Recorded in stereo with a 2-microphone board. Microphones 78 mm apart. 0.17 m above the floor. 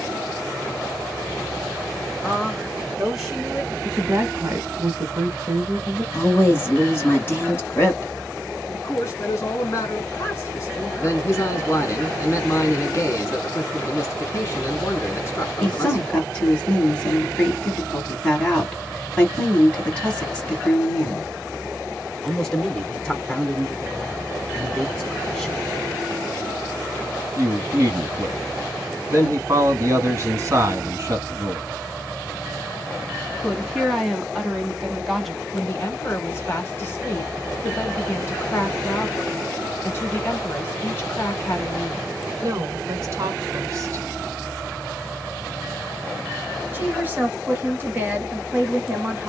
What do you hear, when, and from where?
2.2 s a woman speaking: 20° left (ahead or behind), 1.7 m; by 3.7 s 20° right (ahead or behind), 1.6 m
3.8 s a woman speaking: 20° right (ahead or behind), 1.1 m
6.1 s a woman speaking: 30° left (ahead or behind), 1.8 m
8.7 s a man speaking: 35° left (ahead or behind), 2 m
11.0 s a man speaking: 35° left (ahead or behind), 1.6 m
15.6 s a woman speaking: 15° left (ahead or behind), 2.5 m
22.2 s a man speaking: 10° left (ahead or behind), 1.0 m
27.4 s a man speaking: 40° right (ahead or behind), 1.8 m
33.4 s a woman speaking: centre (ahead or behind), 1.1 m
35.5 s a woman speaking: 30° left (ahead or behind), 1.3 m
42.4 s a woman speaking: 40° right (ahead or behind), 1.4 m
46.7 s a woman speaking: 20° right (ahead or behind), 1.5 m